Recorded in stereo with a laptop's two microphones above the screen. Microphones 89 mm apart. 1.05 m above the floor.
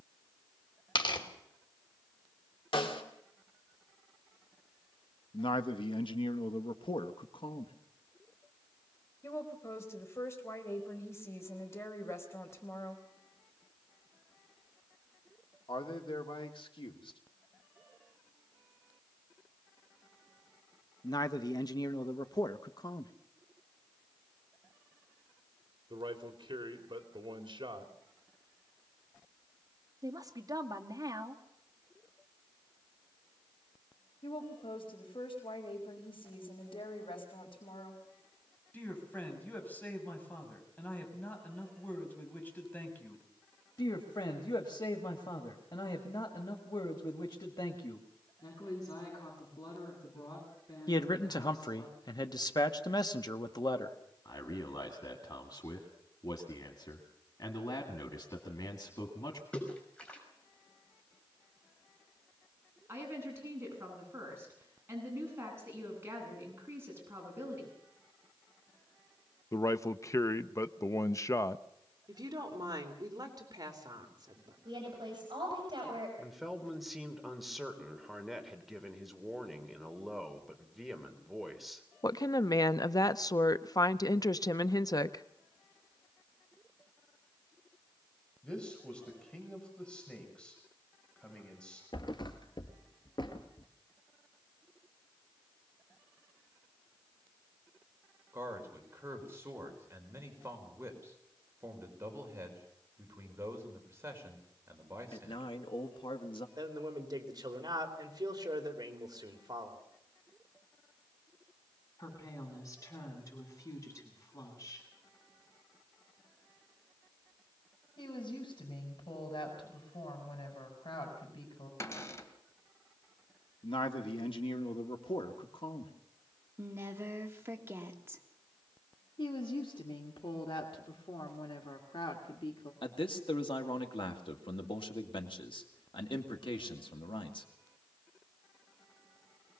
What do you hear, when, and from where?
0.9 s tearing paper: 60° left (ahead or behind), 1.9 m
2.7 s a snare drum: 75° left (ahead or behind), 2.5 m
5.3 s a man speaking: 70° left (ahead or behind), 1.3 m
9.2 s a woman speaking: 30° left (ahead or behind), 4 m
15.7 s a man speaking: 75° left (ahead or behind), 2.5 m
21.0 s a man speaking: 50° left (ahead or behind), 1.3 m
25.9 s a man speaking: 65° right (ahead or behind), 2.5 m
30.0 s a woman speaking: 40° right (ahead or behind), 2.5 m
34.2 s a woman speaking: 75° left (ahead or behind), 4 m
38.7 s a man speaking: 20° left (ahead or behind), 7 m
43.8 s a man speaking: 50° left (ahead or behind), 1.8 m
48.4 s a woman speaking: 40° left (ahead or behind), 9 m
50.9 s a man speaking: 50° left (ahead or behind), 1.5 m
54.2 s a man speaking: 50° left (ahead or behind), 1.9 m
59.5 s a splash: 15° left (ahead or behind), 6 m
62.9 s a woman speaking: 25° right (ahead or behind), 9 m
69.5 s a man speaking: 35° left (ahead or behind), 0.7 m
72.1 s a woman speaking: 45° right (ahead or behind), 3.5 m
74.7 s a woman speaking: 55° right (ahead or behind), 7 m
76.2 s a man speaking: centre (ahead or behind), 3.5 m
82.0 s a woman speaking: 45° left (ahead or behind), 0.7 m
88.4 s a man speaking: 10° left (ahead or behind), 6.5 m
91.9 s a thud: 55° left (ahead or behind), 1.8 m
98.3 s a man speaking: 30° right (ahead or behind), 5 m
105.1 s a man speaking: 65° left (ahead or behind), 2 m
106.6 s a man speaking: 50° right (ahead or behind), 4 m
112.0 s a woman speaking: 35° left (ahead or behind), 9.5 m
118.0 s a woman speaking: 60° left (ahead or behind), 5.5 m
121.8 s a cupboard door: 35° left (ahead or behind), 2.5 m
123.6 s a man speaking: 75° left (ahead or behind), 2 m
126.6 s a woman speaking: 25° right (ahead or behind), 2.5 m
129.2 s a woman speaking: 70° left (ahead or behind), 1.8 m
132.8 s a man speaking: 70° left (ahead or behind), 2 m